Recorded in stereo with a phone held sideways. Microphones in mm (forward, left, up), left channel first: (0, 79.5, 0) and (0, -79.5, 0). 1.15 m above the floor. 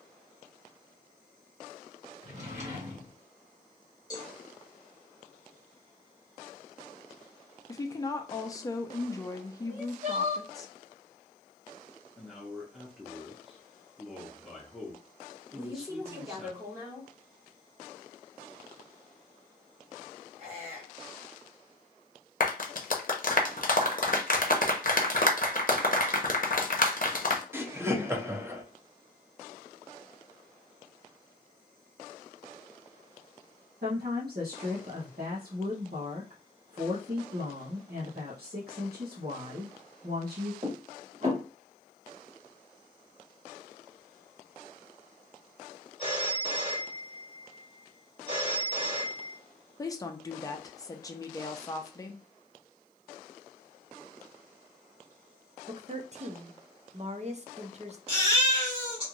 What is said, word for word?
If you cannot also enjoy the Hebrew prophets. An hour afterwards, lulled by hope, Can you see this together, Cole, now? Sometimes a strip of basswood bark, four feet long and about six inches wide, once you... Please don't do that, said Jimmy Dale softly. Book thirteen. Marius enters...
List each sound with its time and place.
2.2 s a drawer: 45° right (ahead or behind), 1.7 m
4.1 s a cowbell: 20° left (ahead or behind), 1.3 m
7.7 s a woman speaking: 20° left (ahead or behind), 0.5 m
9.7 s crying: 50° right (ahead or behind), 0.9 m
12.2 s a man speaking: centre (ahead or behind), 0.8 m
15.5 s a woman speaking: 20° right (ahead or behind), 1.3 m
20.4 s a squeak: 40° right (ahead or behind), 1.2 m
22.4 s a clap: 60° left (ahead or behind), 0.7 m
27.5 s laughter: 15° right (ahead or behind), 0.6 m
33.8 s a woman speaking: 75° right (ahead or behind), 0.8 m
40.6 s dishes clattering: 50° right (ahead or behind), 1.7 m
46.0 s a phone ringing: 50° right (ahead or behind), 1.6 m
49.8 s a woman speaking: 20° left (ahead or behind), 0.5 m
55.7 s a woman speaking: 45° right (ahead or behind), 0.6 m
58.1 s a baby crying: 40° right (ahead or behind), 1.7 m